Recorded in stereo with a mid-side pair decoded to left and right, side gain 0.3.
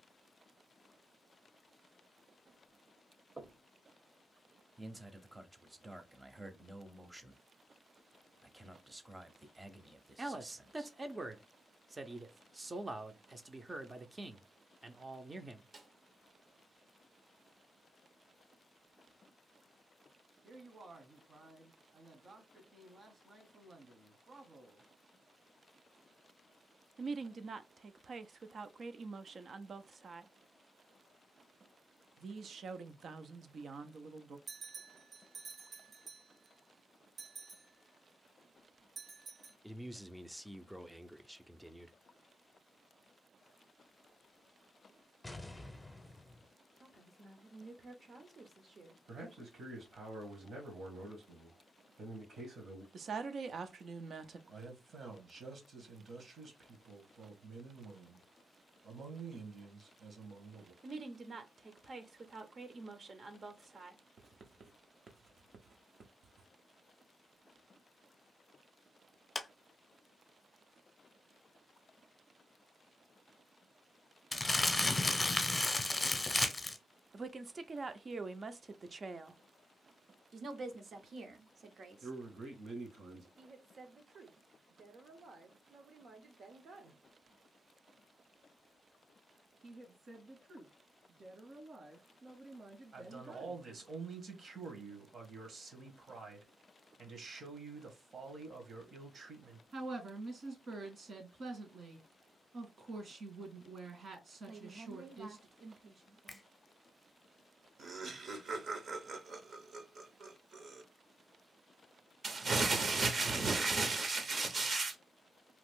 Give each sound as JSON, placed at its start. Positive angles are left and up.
{"t": 3.4, "sound": "knocking", "azimuth_deg": -30, "distance_m": 0.8}
{"t": 4.8, "sound": "a man speaking", "azimuth_deg": -25, "distance_m": 0.8}
{"t": 10.2, "sound": "a man speaking", "azimuth_deg": -35, "distance_m": 0.6}
{"t": 15.7, "sound": "a snare drum", "azimuth_deg": -60, "distance_m": 0.9}
{"t": 20.4, "sound": "a man speaking", "azimuth_deg": -50, "distance_m": 1.2}
{"t": 27.0, "sound": "a woman speaking", "azimuth_deg": -55, "distance_m": 0.5}
{"t": 32.2, "sound": "a man speaking", "azimuth_deg": -70, "distance_m": 0.5}
{"t": 34.5, "sound": "a bell", "azimuth_deg": -70, "distance_m": 1.6}
{"t": 39.6, "sound": "a man speaking", "azimuth_deg": -5, "distance_m": 0.6}
{"t": 45.2, "sound": "an explosion", "azimuth_deg": 20, "distance_m": 0.7}
{"t": 46.8, "sound": "a woman speaking", "azimuth_deg": -60, "distance_m": 0.9}
{"t": 49.1, "sound": "a man speaking", "azimuth_deg": -70, "distance_m": 1.4}
{"t": 52.9, "sound": "a woman speaking", "azimuth_deg": -65, "distance_m": 0.6}
{"t": 54.5, "sound": "a man speaking", "azimuth_deg": -65, "distance_m": 1.4}
{"t": 60.8, "sound": "a woman speaking", "azimuth_deg": -55, "distance_m": 0.9}
{"t": 64.2, "sound": "writing", "azimuth_deg": -65, "distance_m": 0.7}
{"t": 69.3, "sound": "a clap", "azimuth_deg": 30, "distance_m": 0.6}
{"t": 74.3, "sound": "crumpling", "azimuth_deg": 25, "distance_m": 0.9}
{"t": 77.1, "sound": "a woman speaking", "azimuth_deg": -45, "distance_m": 0.6}
{"t": 80.3, "sound": "a woman speaking", "azimuth_deg": -70, "distance_m": 0.9}
{"t": 82.0, "sound": "a man speaking", "azimuth_deg": -70, "distance_m": 1.6}
{"t": 83.4, "sound": "a woman speaking", "azimuth_deg": -70, "distance_m": 1.0}
{"t": 89.6, "sound": "a woman speaking", "azimuth_deg": -70, "distance_m": 1.8}
{"t": 92.9, "sound": "a man speaking", "azimuth_deg": -65, "distance_m": 1.3}
{"t": 99.7, "sound": "a woman speaking", "azimuth_deg": -65, "distance_m": 1.6}
{"t": 104.5, "sound": "a woman speaking", "azimuth_deg": -65, "distance_m": 0.8}
{"t": 106.3, "sound": "a finger snap", "azimuth_deg": 20, "distance_m": 0.8}
{"t": 107.8, "sound": "laughter", "azimuth_deg": -65, "distance_m": 1.1}
{"t": 112.2, "sound": "crumpling", "azimuth_deg": -50, "distance_m": 0.9}